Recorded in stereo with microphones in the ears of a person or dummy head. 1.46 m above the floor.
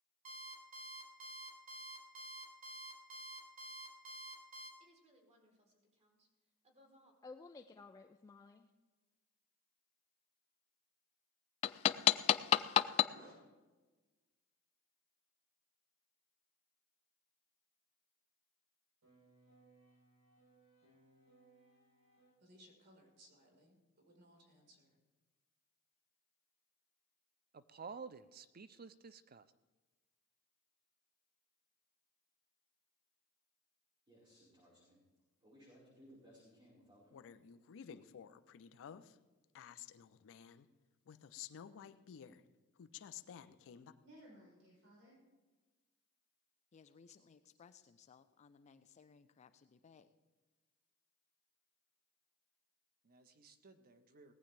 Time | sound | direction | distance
0.2 | an alarm clock | 50° right (ahead or behind) | 4 m
4.8 | a woman speaking | 40° right (ahead or behind) | 4 m
7.2 | a woman speaking | 20° left (ahead or behind) | 0.7 m
11.6 | hammering | 35° left (ahead or behind) | 0.5 m
13.1 | a thud | 80° right | 6 m
19.0 | a piano | 80° right | 8 m
22.4 | a woman speaking | 65° right (ahead or behind) | 5 m
27.5 | a man speaking | 40° right (ahead or behind) | 0.6 m
34.1 | a man speaking | 25° right (ahead or behind) | 5 m
37.1 | a woman speaking | 75° left (ahead or behind) | 0.8 m
44.0 | a woman speaking | 75° right (ahead or behind) | 5.5 m
46.7 | a woman speaking | 40° left (ahead or behind) | 0.8 m
53.0 | a man speaking | 55° right (ahead or behind) | 1.2 m